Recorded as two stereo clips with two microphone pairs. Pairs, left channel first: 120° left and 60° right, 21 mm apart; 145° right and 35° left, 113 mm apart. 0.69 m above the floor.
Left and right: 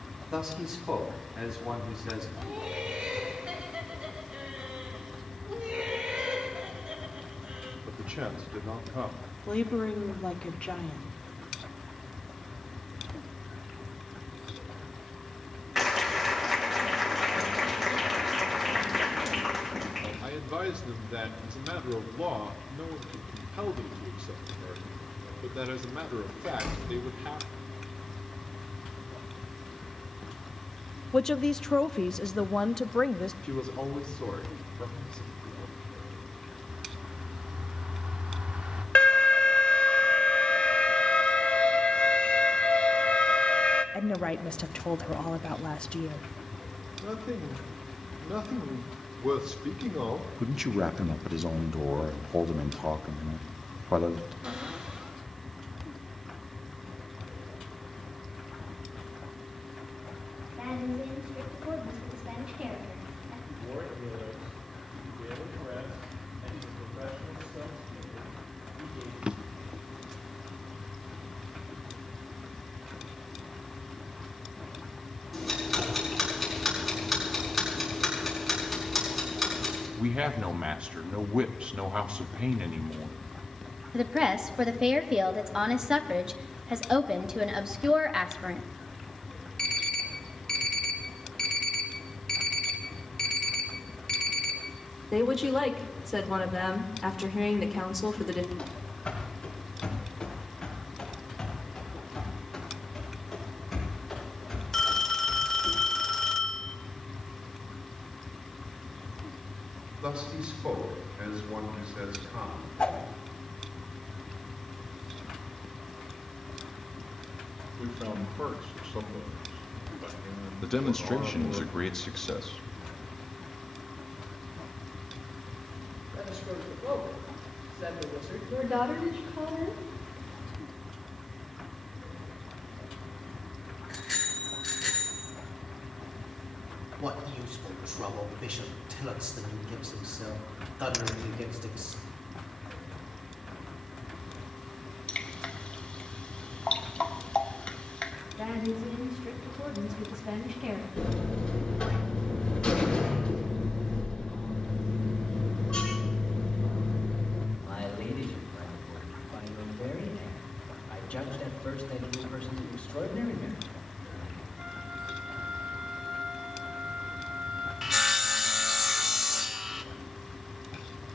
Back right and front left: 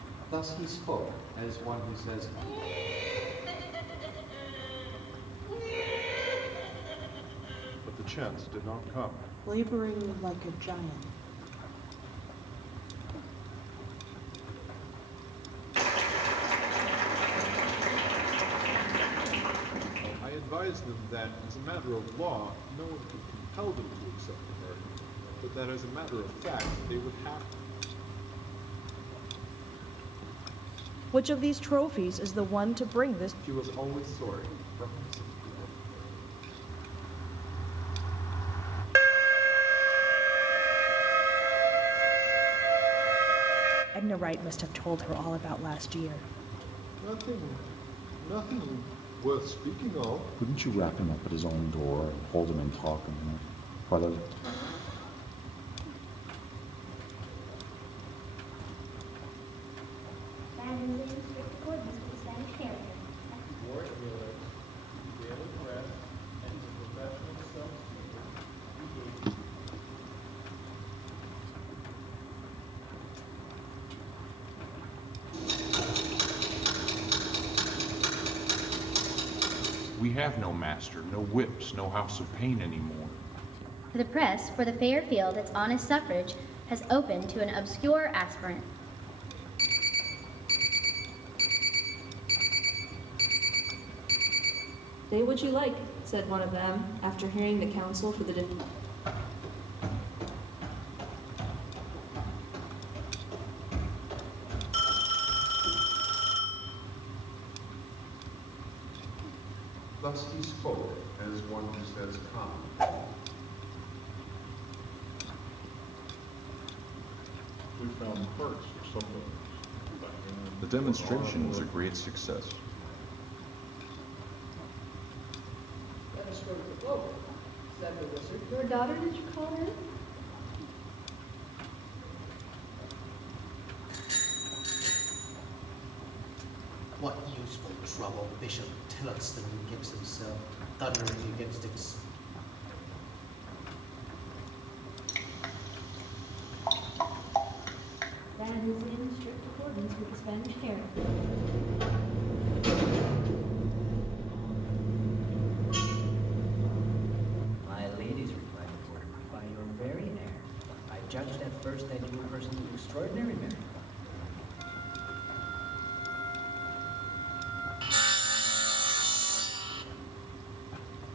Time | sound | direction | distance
0.3 | a man speaking | straight ahead | 4.5 m
2.4 | laughter | 65° right | 4 m
7.9 | a man speaking | 55° right | 1.5 m
9.5 | a woman speaking | 90° left | 1.3 m
15.8 | a clap | 20° left | 3 m
20.2 | a man speaking | 30° right | 1.6 m
26.4 | a door slam | 50° right | 7 m
31.1 | a woman speaking | 125° left | 0.5 m
33.4 | a man speaking | 95° left | 1.6 m
36.7 | a bird | 80° right | 0.7 m
39.0 | an alarm | 100° left | 1.1 m
43.9 | a woman speaking | 135° left | 0.8 m
47.0 | a man speaking | 10° right | 1.9 m
50.4 | a man speaking | 130° right | 1.0 m
54.4 | a cupboard door | 90° right | 3 m
60.6 | a woman speaking | 30° right | 5.5 m
63.5 | a man speaking | 70° right | 4.5 m
69.2 | a drawer | 15° right | 0.6 m
75.3 | ticking | 35° left | 6 m
80.0 | a man speaking | 65° right | 1.3 m
83.9 | a woman speaking | 40° right | 1.2 m
89.6 | an alarm | 60° left | 3 m
95.1 | a woman speaking | 25° left | 2 m
98.6 | running footsteps | 85° left | 5 m
104.7 | a phone ringing | 55° left | 1.8 m
110.0 | a man speaking | 80° right | 7.5 m
112.8 | a whoosh | 135° left | 2 m
117.8 | a man speaking | 110° right | 2.5 m
120.6 | a man speaking | 65° left | 0.9 m
126.1 | a woman speaking | 10° right | 8.5 m
128.5 | a woman speaking | 45° right | 2.5 m
133.9 | a bicycle bell | 30° left | 6 m
137.0 | a man speaking | 45° right | 5 m
140.9 | a finger snap | 130° right | 2 m
145.1 | dripping | 150° left | 1.4 m
148.4 | a woman speaking | 5° left | 4 m
151.0 | a buzzer | 75° left | 8.5 m
157.6 | a man speaking | 105° left | 4.5 m
164.6 | a flute | 90° right | 8.5 m
167.8 | sawing | 10° left | 0.8 m